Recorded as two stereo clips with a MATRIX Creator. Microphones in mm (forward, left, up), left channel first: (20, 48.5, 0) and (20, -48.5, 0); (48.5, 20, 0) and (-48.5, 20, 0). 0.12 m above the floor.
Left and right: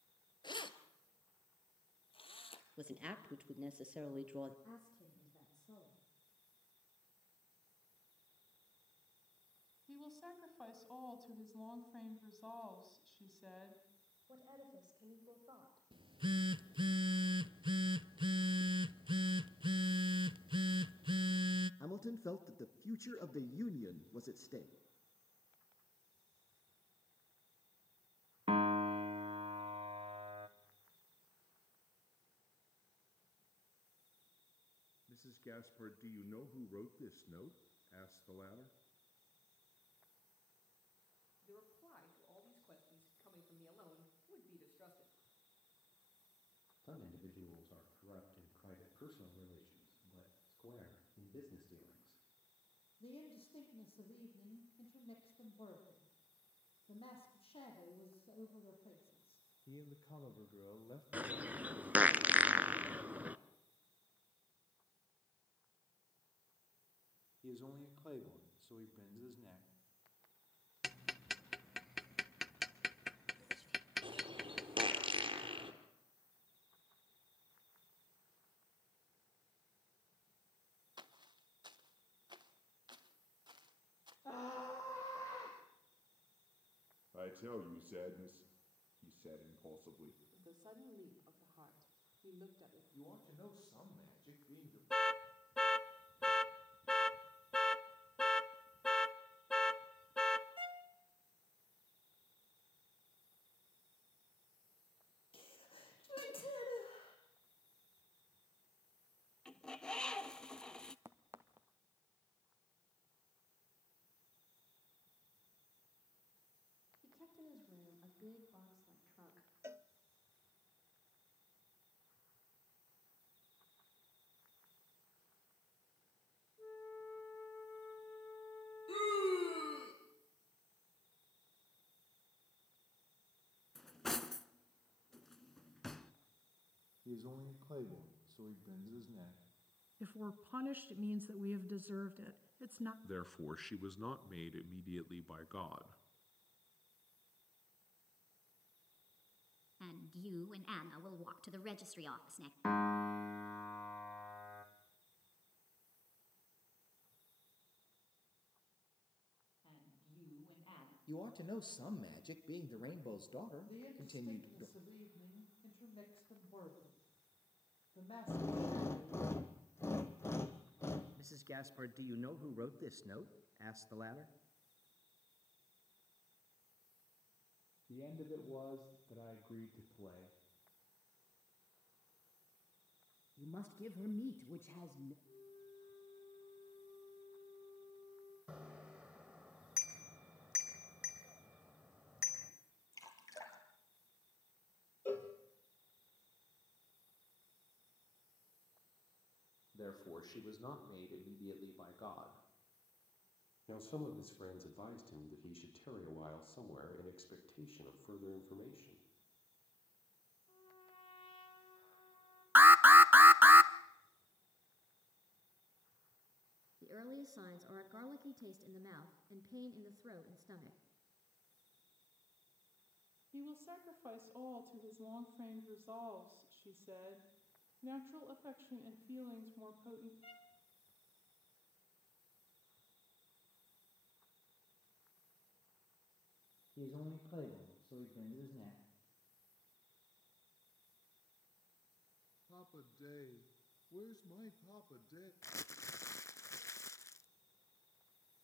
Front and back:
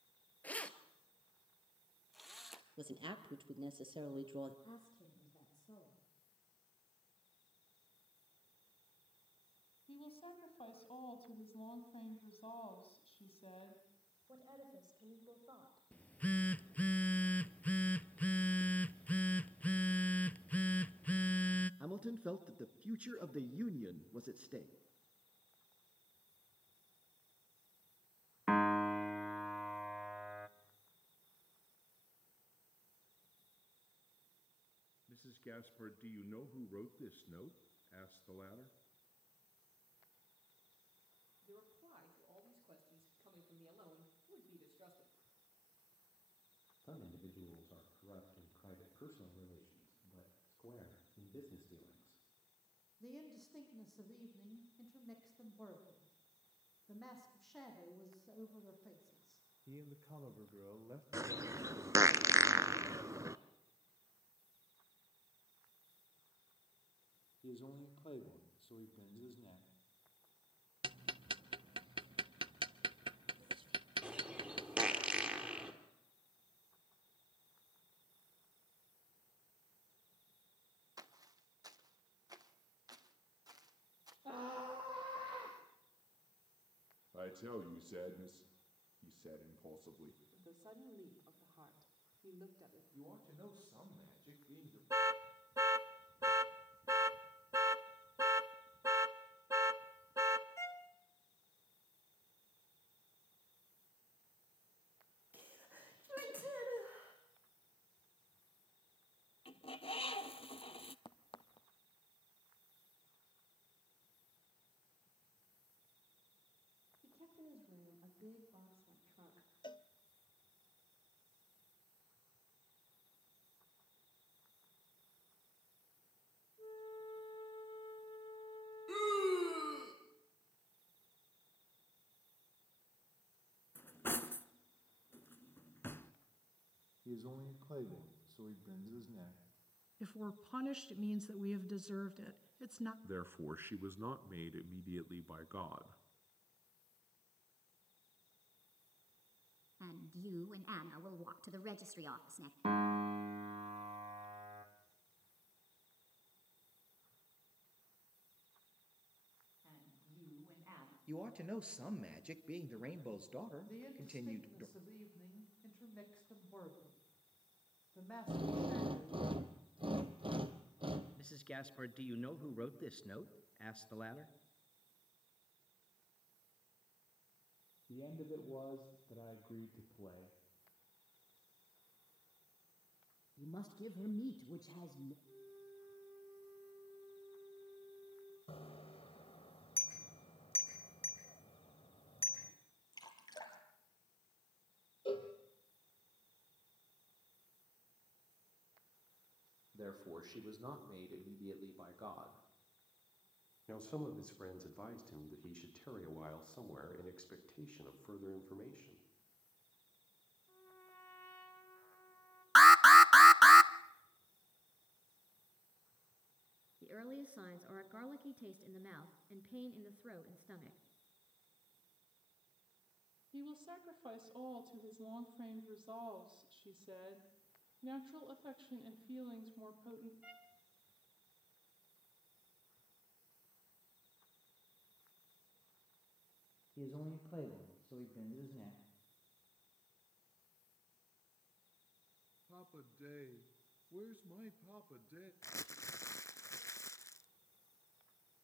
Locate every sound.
0.4 s keys jangling: 70° left, 1.4 m; by 2.7 s 95° left, 2.5 m
2.8 s a woman speaking: 165° right, 2.5 m
4.6 s a woman speaking: 45° left, 6.5 m
9.9 s a woman speaking: 5° left, 5.5 m
14.3 s a woman speaking: 135° right, 6.5 m
15.9 s a phone buzzing: 70° right, 0.6 m
21.8 s a man speaking: 110° left, 1.7 m
28.5 s a piano: 95° right, 1.7 m
35.1 s a man speaking: 60° left, 1.4 m
41.4 s a man speaking: 165° left, 8.5 m
46.8 s a man speaking: 60° left, 5 m
53.0 s a man speaking: 90° left, 6 m
59.7 s a man speaking: 125° left, 3 m
61.1 s a bird: 150° right, 1.0 m
67.4 s a man speaking: straight ahead, 4 m
70.8 s ticking: straight behind, 0.6 m
74.0 s a bird: 105° right, 3 m
81.0 s footsteps: 130° right, 1.1 m
84.2 s a scream: 150° left, 6 m
87.1 s a man speaking: 160° right, 4 m
90.3 s a woman speaking: 135° right, 5.5 m
92.9 s a man speaking: 135° left, 9 m
94.9 s an alarm: 165° left, 0.9 m
100.6 s a violin: 60° right, 1.3 m
105.3 s a sneeze: 110° left, 7 m
109.5 s a bird: 10° left, 0.9 m
111.0 s a crack: 25° right, 1.1 m
117.0 s a woman speaking: 175° right, 7.5 m
119.6 s a cowbell: 30° right, 0.7 m
126.6 s a flute: 30° left, 5 m
128.9 s a scream: 90° left, 4.5 m
133.8 s cutlery clinking: 10° left, 0.9 m
137.1 s a man speaking: 135° right, 3.5 m
140.0 s a woman speaking: 105° right, 1.3 m
143.0 s a man speaking: 175° left, 1.1 m
149.8 s a woman speaking: 175° right, 1.7 m
152.6 s a piano: 175° left, 3 m
159.6 s a woman speaking: 120° left, 10 m
161.1 s a man speaking: 105° left, 2.5 m
163.7 s a man speaking: 80° left, 8 m
168.3 s a drill: 155° left, 1.9 m
171.2 s a man speaking: 70° right, 1.5 m
177.9 s a man speaking: 50° left, 4 m
183.4 s a man speaking: 35° left, 2 m
185.2 s a flute: 100° left, 5.5 m
188.5 s a bicycle bell: 10° right, 3.5 m
192.9 s dripping: 40° left, 3 m
195.1 s a cowbell: 25° left, 3.5 m
199.7 s a man speaking: 135° left, 5.5 m
203.7 s a man speaking: 80° left, 6 m
210.5 s a trumpet: 70° left, 4 m
212.6 s an alarm: 85° right, 0.8 m
216.8 s a woman speaking: 110° right, 2 m
223.3 s a woman speaking: 155° right, 4 m
230.2 s a violin: 105° left, 3 m
236.8 s a man speaking: 75° left, 4 m
242.5 s a man speaking: 110° left, 1.9 m
245.4 s crumpling: 45° left, 0.6 m